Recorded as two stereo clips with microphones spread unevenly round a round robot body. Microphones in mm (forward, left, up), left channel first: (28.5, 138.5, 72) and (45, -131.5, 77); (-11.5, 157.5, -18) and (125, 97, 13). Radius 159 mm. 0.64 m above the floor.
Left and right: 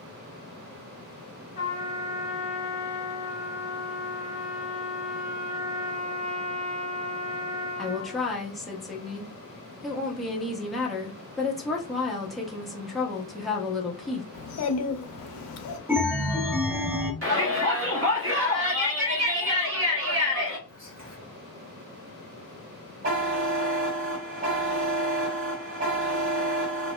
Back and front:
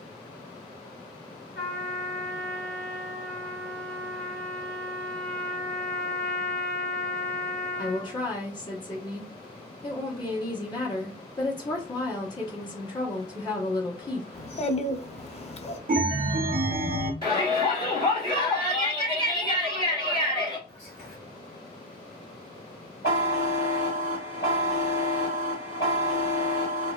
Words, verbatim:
I will try, said Signy. It won't be an easy matter, but it's worthwhile taking some trouble to have a little peep. I do.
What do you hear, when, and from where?
1.6 s a trumpet: 170° left, 1.1 m
7.8 s a woman speaking: straight behind, 0.7 m
14.3 s a child speaking: 120° left, 0.7 m
15.9 s a chime: 5° right, 0.6 m
17.2 s a shout: 90° right, 1.3 m
20.7 s whispering: 140° right, 1.5 m
23.0 s a buzzer: 150° right, 0.6 m